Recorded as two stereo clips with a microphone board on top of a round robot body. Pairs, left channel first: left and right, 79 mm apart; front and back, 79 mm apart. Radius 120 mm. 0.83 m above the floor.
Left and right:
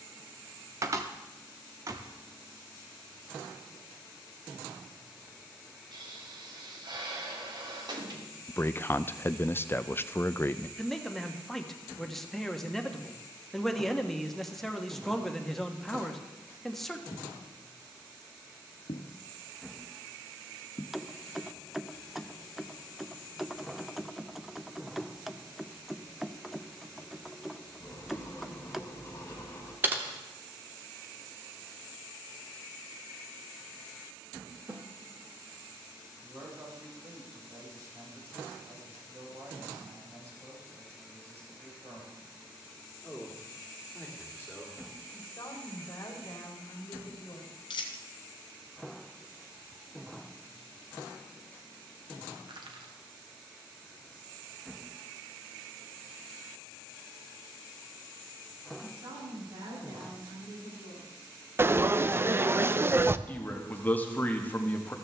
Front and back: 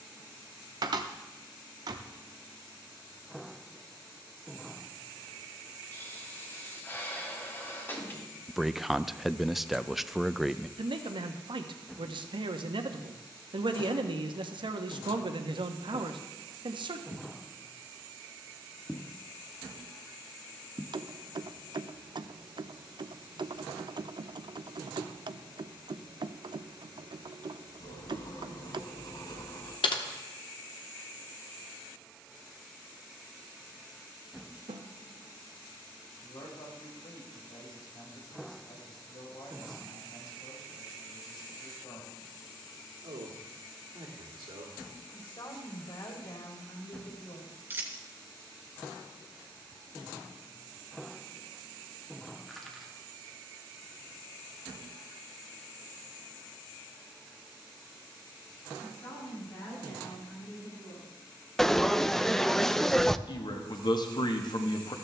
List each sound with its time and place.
0.8 s a cupboard door: 145° right, 0.7 m
5.9 s a pop: 65° right, 2.5 m
8.5 s a man speaking: 95° left, 0.5 m
10.8 s a man speaking: 175° left, 1.3 m
17.1 s footsteps: 55° left, 2 m; by 20.8 s 135° left, 1.4 m
20.9 s keys jangling: straight behind, 0.6 m
27.8 s writing: 30° left, 6 m
29.8 s typing on a keyboard: 25° right, 1.1 m
34.7 s a snare drum: 160° right, 0.7 m
36.2 s a man speaking: 30° right, 5 m
43.0 s a man speaking: 175° right, 3 m
45.1 s a woman speaking: 35° left, 3.5 m
47.7 s a dropped coin: 115° left, 0.7 m
52.5 s crushing: 90° right, 2 m
58.8 s a woman speaking: 50° right, 8.5 m
61.6 s frying: 80° right, 0.6 m
63.3 s a man speaking: 20° left, 1.5 m